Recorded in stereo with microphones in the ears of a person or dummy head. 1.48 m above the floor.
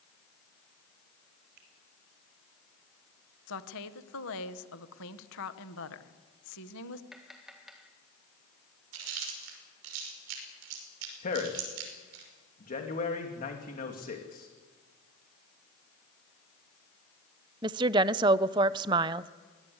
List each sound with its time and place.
1.6 s a finger snap: 70° right (ahead or behind), 3.5 m
3.5 s a woman speaking: 70° left (ahead or behind), 1.0 m
7.1 s tapping: centre (ahead or behind), 1.6 m
8.9 s chewing: 85° right, 6 m
11.2 s a man speaking: 35° left (ahead or behind), 2.5 m
17.6 s a woman speaking: 25° right (ahead or behind), 0.5 m